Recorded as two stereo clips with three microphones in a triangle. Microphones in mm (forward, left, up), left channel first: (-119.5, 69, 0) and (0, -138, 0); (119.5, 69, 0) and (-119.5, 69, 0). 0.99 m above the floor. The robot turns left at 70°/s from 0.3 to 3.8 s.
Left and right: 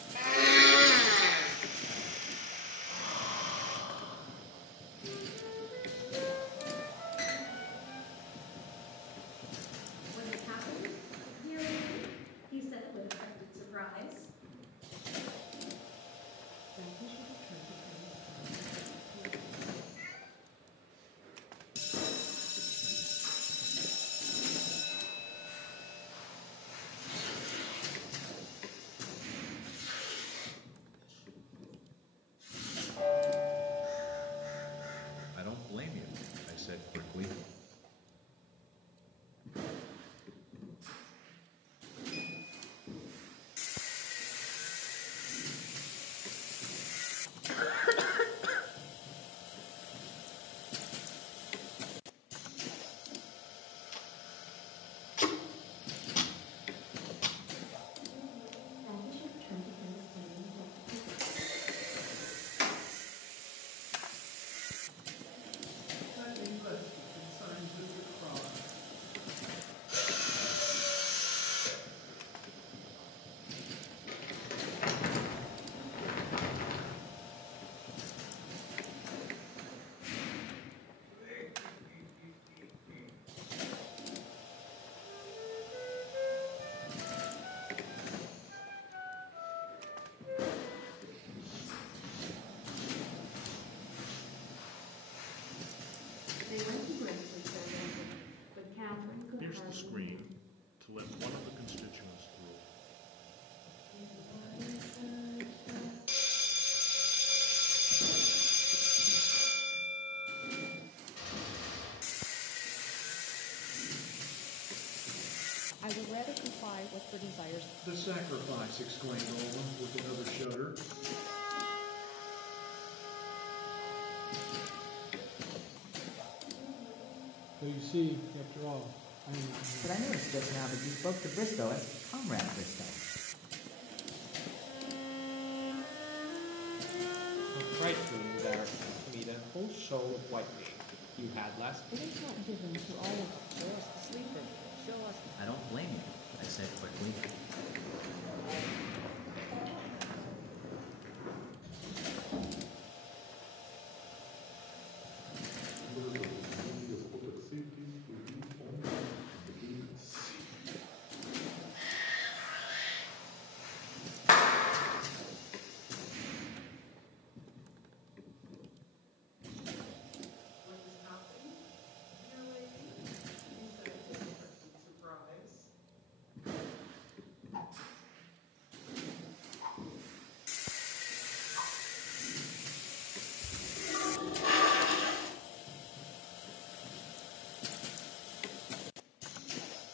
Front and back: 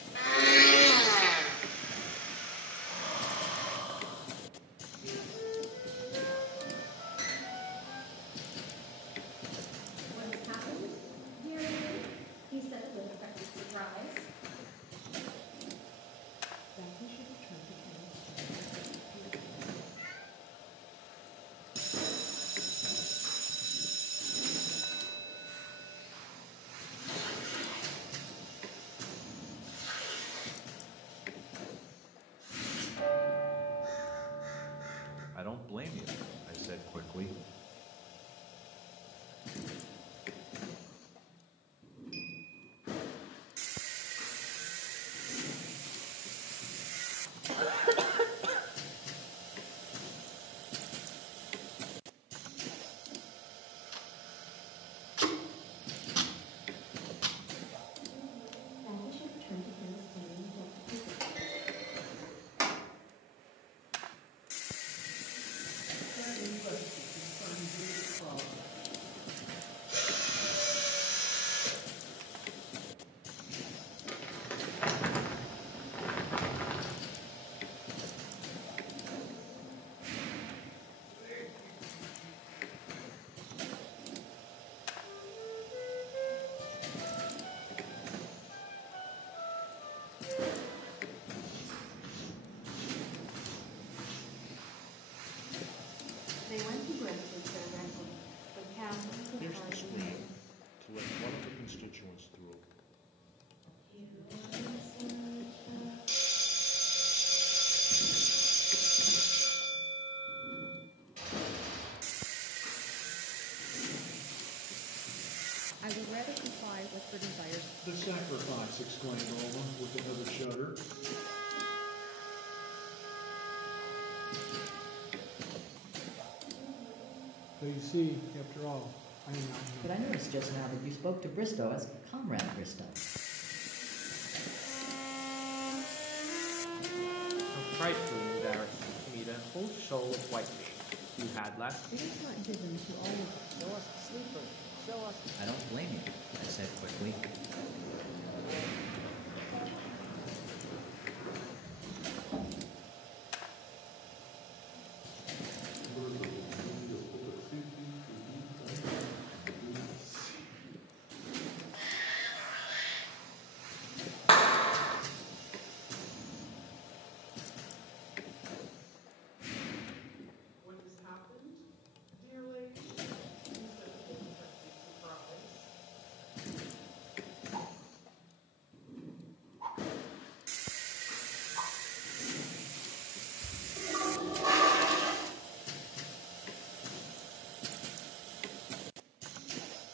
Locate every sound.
0.1 s a blender: 15° right, 0.6 m; by 1.6 s 105° right, 0.6 m
2.8 s breathing: 20° right, 4 m; by 4.4 s 85° right, 4 m
5.0 s a flute: 35° left, 2.5 m
7.2 s a clink: 110° left, 1.9 m
10.1 s a woman speaking: 115° left, 3 m
16.8 s a woman speaking: 45° right, 1.0 m
20.0 s a cat meowing: 5° right, 0.9 m
21.8 s a bell: 145° left, 0.6 m
27.0 s tearing paper: 75° left, 3.5 m
33.0 s a bell: 40° left, 5 m
35.3 s a man speaking: 100° right, 0.7 m
42.1 s a clink: 145° right, 1.8 m
47.5 s a cough: 120° left, 0.6 m
53.9 s tape being pulled: straight behind, 0.8 m
58.8 s a woman speaking: 65° right, 3 m
61.2 s a clunk: 105° right, 1.7 m
66.2 s a man speaking: 55° right, 1.8 m
69.9 s a drill: 135° left, 1.9 m
74.1 s crumpling: 80° left, 1.2 m
81.1 s laughter: 45° right, 3 m
85.0 s a flute: 40° right, 1.0 m
91.2 s footsteps: 25° left, 4.5 m; by 94.6 s 95° left, 3 m
96.5 s a woman speaking: 90° right, 1.7 m
99.4 s a man speaking: 55° right, 0.6 m
101.6 s a squeak: 40° left, 4 m
103.6 s singing: 60° left, 4.5 m
106.1 s a bell: 20° left, 1.7 m
111.2 s a gunshot: 120° left, 3 m
115.8 s a woman speaking: 165° left, 0.6 m
117.8 s a man speaking: 50° right, 1.0 m
120.9 s a trumpet: 20° left, 1.4 m
125.2 s a cowbell: 175° right, 1.5 m
127.6 s a man speaking: 50° right, 0.5 m
129.8 s a man speaking: 165° right, 0.9 m
134.7 s a violin: 90° left, 1.5 m
137.5 s a man speaking: 75° right, 0.6 m
141.9 s a woman speaking: 10° right, 0.7 m
143.5 s a man speaking: 105° right, 0.5 m
145.4 s a man speaking: 135° left, 0.9 m
147.7 s footsteps: 55° left, 2.0 m; by 151.5 s 25° right, 3 m
151.6 s a drawer: 105° right, 3 m
155.8 s a man speaking: 5° left, 1.9 m
159.9 s whispering: 25° right, 4.5 m
161.7 s a shout: 60° right, 3 m
164.3 s a clap: 65° left, 0.9 m
170.6 s a woman speaking: 70° right, 4.5 m
177.5 s a whoosh: 115° left, 1.2 m
183.8 s a toilet flushing: 105° left, 1.3 m